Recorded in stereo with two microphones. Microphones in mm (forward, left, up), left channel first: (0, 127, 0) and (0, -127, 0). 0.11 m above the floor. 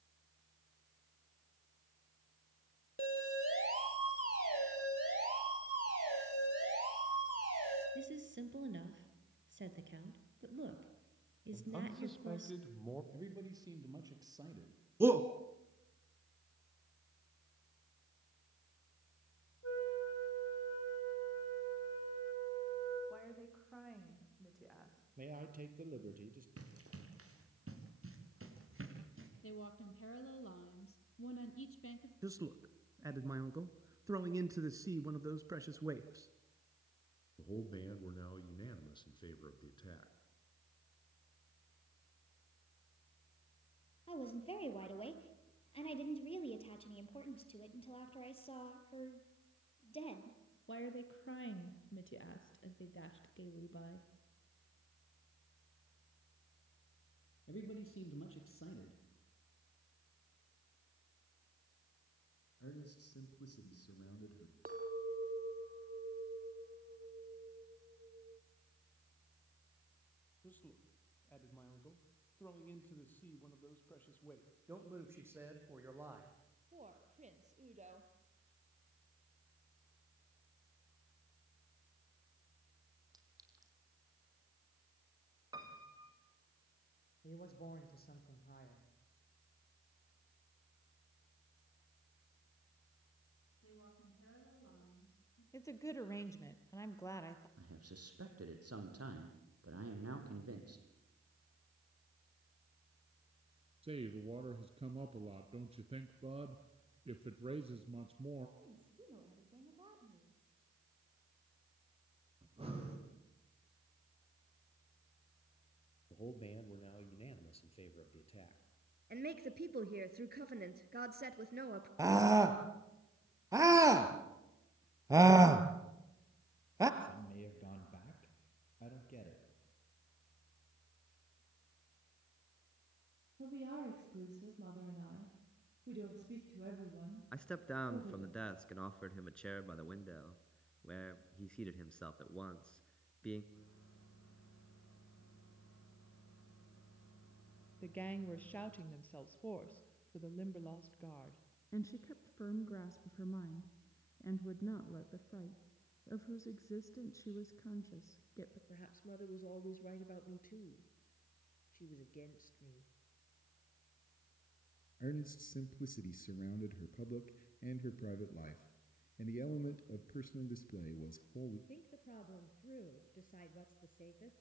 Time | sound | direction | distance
3.0 | a siren | 55° left (ahead or behind) | 4 m
8.0 | a woman speaking | 50° right (ahead or behind) | 3 m
11.5 | a man speaking | centre (ahead or behind) | 3 m
13.1 | a man speaking | 15° right (ahead or behind) | 3 m
15.0 | a shout | 10° right (ahead or behind) | 1.1 m
19.6 | a flute | 75° left (ahead or behind) | 7.5 m
23.1 | a woman speaking | centre (ahead or behind) | 6 m
25.2 | a man speaking | 35° right (ahead or behind) | 3 m
26.6 | running footsteps | 70° right (ahead or behind) | 4.5 m
29.4 | a woman speaking | 60° left (ahead or behind) | 2.5 m
32.2 | a man speaking | 15° right (ahead or behind) | 1.2 m
37.4 | a man speaking | 20° left (ahead or behind) | 1.7 m
44.1 | a woman speaking | 20° left (ahead or behind) | 3 m
50.7 | a woman speaking | 55° left (ahead or behind) | 2.5 m
57.5 | a man speaking | 60° left (ahead or behind) | 2.5 m
62.6 | a man speaking | 70° left (ahead or behind) | 5 m
64.7 | a clink | 35° right (ahead or behind) | 2.5 m
70.4 | a man speaking | 5° left (ahead or behind) | 3.5 m
74.7 | a man speaking | 10° right (ahead or behind) | 5 m
76.7 | a woman speaking | 30° right (ahead or behind) | 3 m
83.1 | a clink | 15° right (ahead or behind) | 3.5 m
85.5 | a piano | 15° right (ahead or behind) | 4.5 m
87.2 | a man speaking | 40° left (ahead or behind) | 4.5 m
93.6 | a woman speaking | 80° left | 8 m
95.5 | a woman speaking | 10° left (ahead or behind) | 2 m
97.6 | a man speaking | 70° right (ahead or behind) | 4.5 m
103.8 | a man speaking | 25° right (ahead or behind) | 1.4 m
108.6 | a woman speaking | 20° right (ahead or behind) | 6 m
112.4 | breathing | 25° right (ahead or behind) | 7 m
116.1 | a man speaking | 25° left (ahead or behind) | 2.5 m
119.1 | a woman speaking | 40° right (ahead or behind) | 1.8 m
122.0 | a scream | 15° right (ahead or behind) | 2 m
127.0 | a man speaking | 35° left (ahead or behind) | 2.5 m
133.4 | a woman speaking | 45° right (ahead or behind) | 4 m
137.3 | a man speaking | 5° left (ahead or behind) | 1.1 m
143.5 | a microwave | 80° left | 9.5 m
147.8 | a woman speaking | 5° left (ahead or behind) | 2 m
151.7 | a woman speaking | 10° left (ahead or behind) | 1.3 m
158.7 | a woman speaking | 35° left (ahead or behind) | 1.6 m
165.0 | a man speaking | 35° left (ahead or behind) | 1.4 m
171.7 | a woman speaking | 35° left (ahead or behind) | 1.6 m